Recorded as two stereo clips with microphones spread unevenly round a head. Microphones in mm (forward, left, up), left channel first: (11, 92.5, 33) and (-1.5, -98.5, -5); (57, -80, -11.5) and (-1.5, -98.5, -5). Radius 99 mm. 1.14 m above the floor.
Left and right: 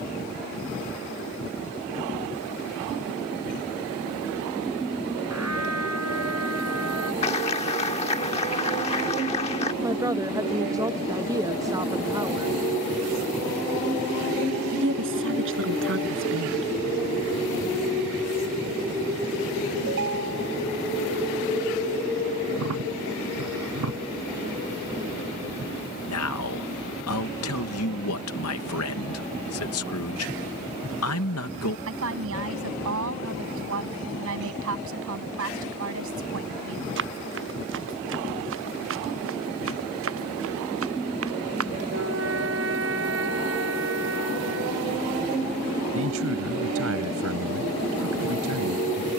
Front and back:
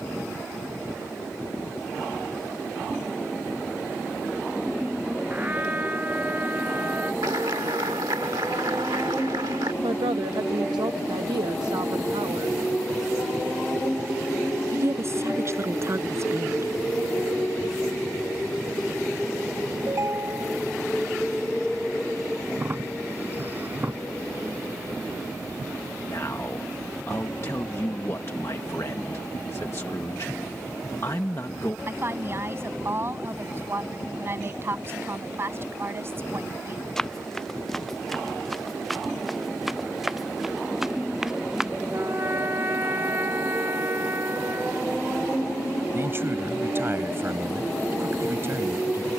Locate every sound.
5.3 s a trumpet: 100° right
7.2 s a clap: 145° left
9.8 s a woman speaking: 170° right
14.7 s a woman speaking: 120° right
19.9 s a ringtone: 125° right
22.6 s a crack: 105° right
26.1 s a man speaking: 85° left
31.9 s a woman speaking: 115° right
37.0 s running footsteps: 65° right; by 41.7 s 80° right
41.9 s a trumpet: 115° right
45.9 s a man speaking: 115° right